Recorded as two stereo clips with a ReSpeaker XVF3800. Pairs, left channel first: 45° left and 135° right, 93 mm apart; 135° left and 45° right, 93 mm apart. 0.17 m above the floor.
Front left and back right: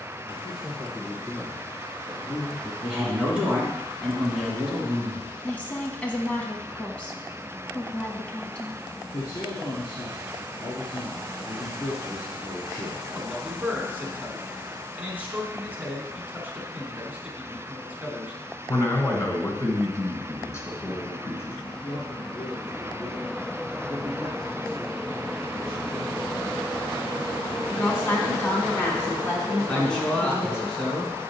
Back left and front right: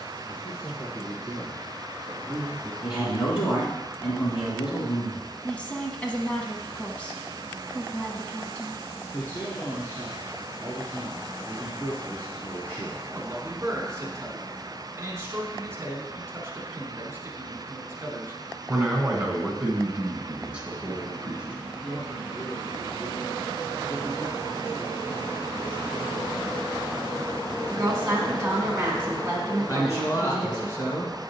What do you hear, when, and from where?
0.3 s a man speaking: 145° left, 3 m; by 2.7 s 40° left, 1.6 m
2.8 s a man speaking: 145° left, 3 m
5.4 s a woman speaking: 90° left, 1.0 m
9.1 s a man speaking: 75° left, 1.6 m
13.1 s a man speaking: 75° right, 1.4 m
18.7 s a man speaking: 20° left, 1.5 m
21.8 s a man speaking: 80° left, 2 m
27.7 s a woman speaking: straight ahead, 1.6 m
29.7 s a man speaking: 115° left, 1.7 m